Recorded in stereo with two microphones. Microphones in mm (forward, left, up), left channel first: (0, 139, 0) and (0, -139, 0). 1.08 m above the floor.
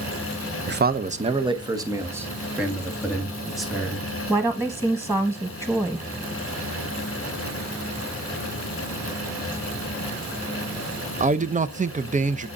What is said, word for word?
Your father was never late for his meals, grandmother put in, despairing. Why don't they sing songs of joy? I did not think of danger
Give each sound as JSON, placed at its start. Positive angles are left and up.
{"t": 0.7, "sound": "a man speaking", "side_deg": -40, "distance_m": 0.6}
{"t": 4.3, "sound": "a woman speaking", "side_deg": -10, "distance_m": 1.1}
{"t": 11.2, "sound": "a man speaking", "side_deg": -25, "distance_m": 0.6}